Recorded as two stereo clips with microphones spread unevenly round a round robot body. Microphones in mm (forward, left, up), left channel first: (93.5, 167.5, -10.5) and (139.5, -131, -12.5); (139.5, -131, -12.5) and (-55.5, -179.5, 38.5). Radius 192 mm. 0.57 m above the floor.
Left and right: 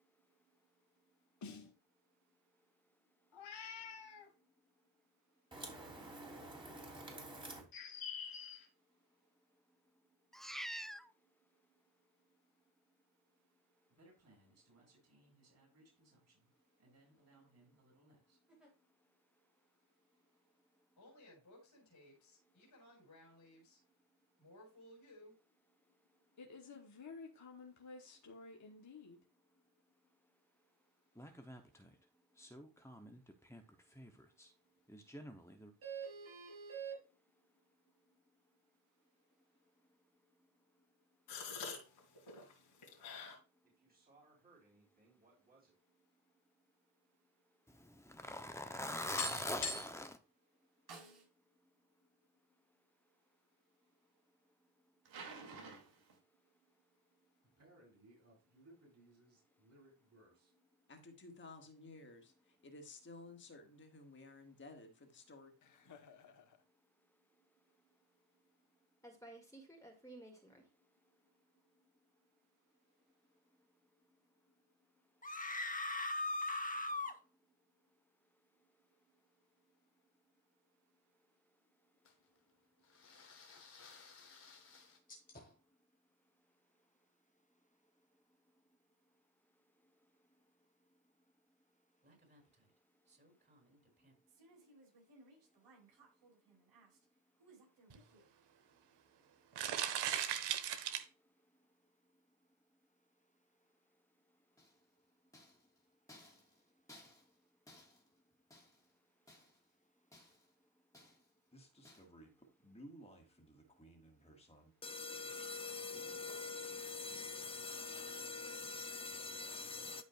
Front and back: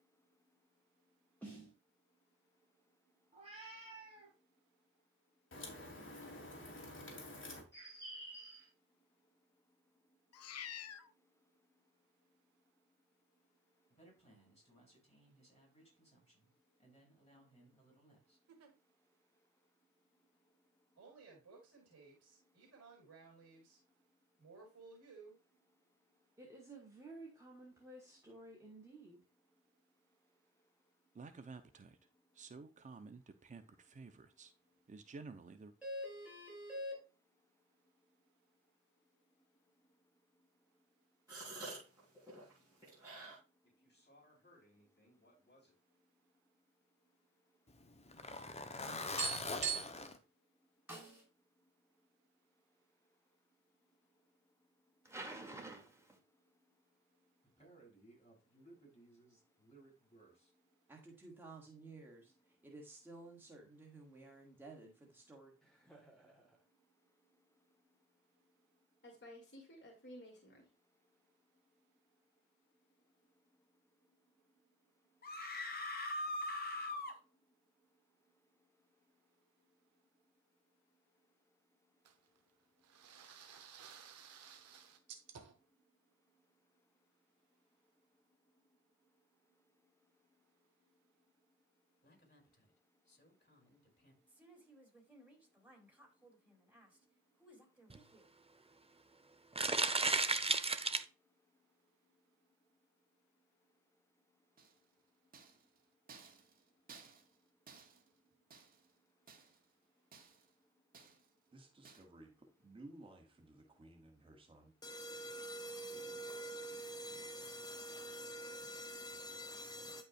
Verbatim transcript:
The better plan is to ascertain his average consumption and then allow him a little less. Only in books and tapes, even on ground leaves. More fool you. It is a very commonplace story indeed. Lack of appetite, so common to pampered favorites, is generally the... If you saw or heard anything, what was it? Parody of Euripides' lyric verse. After two thousand years, it is still uncertain to whom we are indebted for the story. As by a secret of Freemasonry. Lack of appetite, so common to pimp. As soon as he was within reach, the lion caught hold of him and asked, "Who is up there with you?" This discovery put new life into the queen and her son.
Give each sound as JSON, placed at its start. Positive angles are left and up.
{"t": 1.4, "sound": "a snare drum", "azimuth_deg": 85, "distance_m": 1.5}
{"t": 3.3, "sound": "a cat meowing", "azimuth_deg": 115, "distance_m": 1.4}
{"t": 5.5, "sound": "a crack", "azimuth_deg": -5, "distance_m": 3.0}
{"t": 7.7, "sound": "a bird", "azimuth_deg": 90, "distance_m": 1.5}
{"t": 10.3, "sound": "a cat meowing", "azimuth_deg": 10, "distance_m": 0.5}
{"t": 13.9, "sound": "a man speaking", "azimuth_deg": -45, "distance_m": 5.5}
{"t": 18.5, "sound": "a giggle", "azimuth_deg": -170, "distance_m": 1.9}
{"t": 21.0, "sound": "a woman speaking", "azimuth_deg": 150, "distance_m": 4.0}
{"t": 26.4, "sound": "a woman speaking", "azimuth_deg": 105, "distance_m": 1.1}
{"t": 31.1, "sound": "a man speaking", "azimuth_deg": 165, "distance_m": 0.6}
{"t": 35.8, "sound": "a doorbell", "azimuth_deg": -75, "distance_m": 6.5}
{"t": 41.3, "sound": "a gasp", "azimuth_deg": 110, "distance_m": 3.5}
{"t": 43.6, "sound": "a man speaking", "azimuth_deg": -20, "distance_m": 3.5}
{"t": 47.7, "sound": "a zipper", "azimuth_deg": 20, "distance_m": 0.7}
{"t": 49.2, "sound": "tapping", "azimuth_deg": 145, "distance_m": 4.0}
{"t": 50.9, "sound": "a snare drum", "azimuth_deg": -80, "distance_m": 5.0}
{"t": 55.0, "sound": "a zipper", "azimuth_deg": -80, "distance_m": 2.0}
{"t": 57.4, "sound": "a man speaking", "azimuth_deg": -40, "distance_m": 7.0}
{"t": 60.9, "sound": "a woman speaking", "azimuth_deg": 95, "distance_m": 1.4}
{"t": 65.6, "sound": "laughter", "azimuth_deg": 90, "distance_m": 1.1}
{"t": 69.0, "sound": "a woman speaking", "azimuth_deg": 20, "distance_m": 2.0}
{"t": 75.2, "sound": "a scream", "azimuth_deg": 35, "distance_m": 1.5}
{"t": 82.0, "sound": "crumpling", "azimuth_deg": 160, "distance_m": 0.7}
{"t": 85.1, "sound": "a gunshot", "azimuth_deg": 170, "distance_m": 1.1}
{"t": 92.0, "sound": "a man speaking", "azimuth_deg": -25, "distance_m": 4.5}
{"t": 94.3, "sound": "a woman speaking", "azimuth_deg": -80, "distance_m": 4.5}
{"t": 97.9, "sound": "crumpling", "azimuth_deg": -95, "distance_m": 0.9}
{"t": 104.6, "sound": "a rattle", "azimuth_deg": 170, "distance_m": 1.2}
{"t": 111.5, "sound": "a man speaking", "azimuth_deg": 130, "distance_m": 1.2}
{"t": 114.8, "sound": "an alarm", "azimuth_deg": 35, "distance_m": 0.6}